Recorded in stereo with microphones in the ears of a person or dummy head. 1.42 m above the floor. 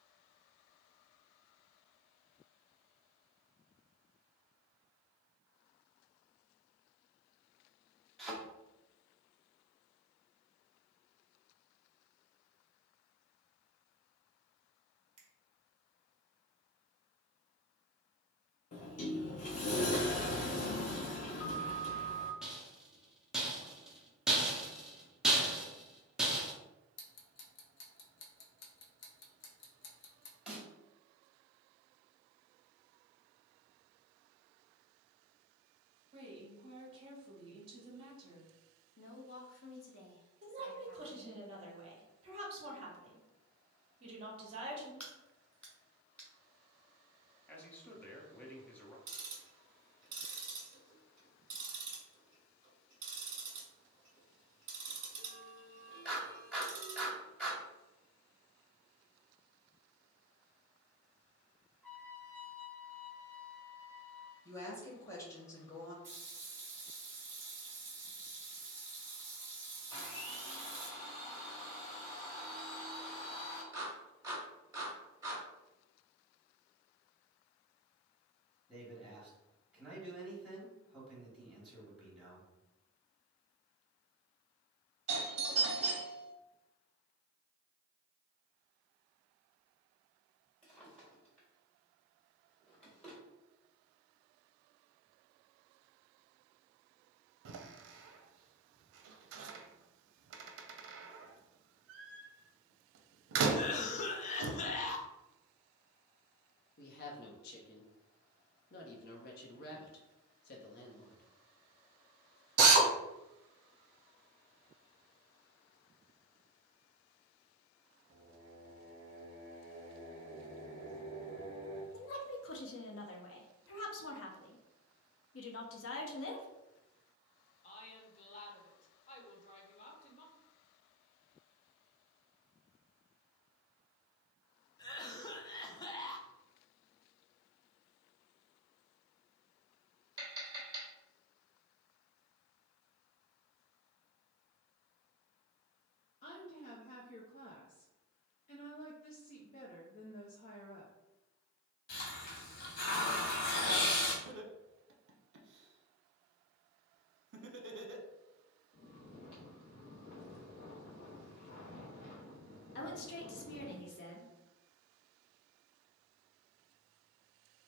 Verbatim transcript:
Pray inquire carefully into the matter. No walk for me today. Let me put it in another way, perhaps more happily. You do not desire to... As he stood there, waiting his arrival... You ask him questions and go on. David asked, "Can I do anything?" hoping that the answer would be no. "We have no chicken, not even a wretched rabbit," said the landlord. Let me put it in another way, perhaps more happily. You do not desire to live? I am glad of it. I will drive you out in my... I'm to have half your class, and I like this seat better than those higher up. I went straight to Smyrna, he said.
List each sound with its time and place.
8.2 s a thud: centre (ahead or behind), 0.9 m
15.2 s a finger snap: 30° right (ahead or behind), 1.1 m
18.7 s a sliding door: 50° left (ahead or behind), 0.8 m
22.4 s a rattle: 5° right (ahead or behind), 0.8 m
27.0 s ticking: 65° left (ahead or behind), 0.8 m
30.5 s a snare drum: centre (ahead or behind), 1.9 m
36.1 s a woman speaking: 30° right (ahead or behind), 1.7 m
39.0 s a woman speaking: 70° left (ahead or behind), 1.0 m
40.4 s a woman speaking: 30° right (ahead or behind), 1.3 m
45.0 s a crack: 5° left (ahead or behind), 1.0 m
47.5 s a man speaking: 10° left (ahead or behind), 1.0 m
49.1 s ticking: 40° right (ahead or behind), 1.8 m
56.0 s a clap: centre (ahead or behind), 1.9 m
61.8 s a trumpet: 10° left (ahead or behind), 0.6 m
64.5 s a woman speaking: 15° left (ahead or behind), 1.4 m
66.0 s a running tap: 15° right (ahead or behind), 1.8 m
69.9 s a blender: 20° left (ahead or behind), 1.5 m
73.7 s a clap: 15° right (ahead or behind), 1.7 m
78.7 s a man speaking: centre (ahead or behind), 2.0 m
85.1 s a doorbell: 35° right (ahead or behind), 1.7 m
90.6 s a drawer: 5° left (ahead or behind), 1.8 m
97.5 s a door slam: 70° right (ahead or behind), 0.6 m
103.5 s a cough: 40° left (ahead or behind), 0.7 m
106.8 s a woman speaking: 55° left (ahead or behind), 0.8 m
112.6 s a drill: 55° right (ahead or behind), 0.8 m
118.1 s singing: 45° right (ahead or behind), 1.2 m
121.9 s a woman speaking: 85° left, 0.8 m
127.6 s a woman speaking: 40° left (ahead or behind), 1.1 m
134.8 s a cough: 25° left (ahead or behind), 0.6 m
140.2 s tapping: 20° right (ahead or behind), 1.7 m
146.2 s a woman speaking: 40° left (ahead or behind), 0.7 m
151.9 s a hiss: 60° left (ahead or behind), 1.4 m
154.2 s laughter: 65° right (ahead or behind), 0.9 m
158.7 s snoring: 50° left (ahead or behind), 1.0 m
162.8 s a woman speaking: 60° left (ahead or behind), 1.0 m